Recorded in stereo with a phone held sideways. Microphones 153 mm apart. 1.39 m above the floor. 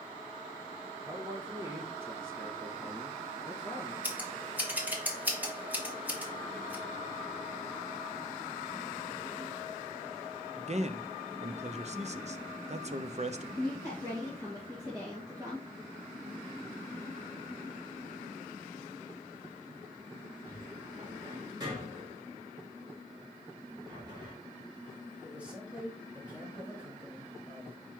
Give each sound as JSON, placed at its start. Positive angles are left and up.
{"t": 1.1, "sound": "a man speaking", "side_deg": -15, "distance_m": 2.0}
{"t": 4.0, "sound": "scissors", "side_deg": -10, "distance_m": 1.2}
{"t": 10.6, "sound": "a man speaking", "side_deg": -50, "distance_m": 0.5}
{"t": 13.6, "sound": "a woman speaking", "side_deg": -20, "distance_m": 1.9}
{"t": 20.5, "sound": "a cupboard door", "side_deg": -25, "distance_m": 3.0}
{"t": 25.2, "sound": "a man speaking", "side_deg": -10, "distance_m": 2.5}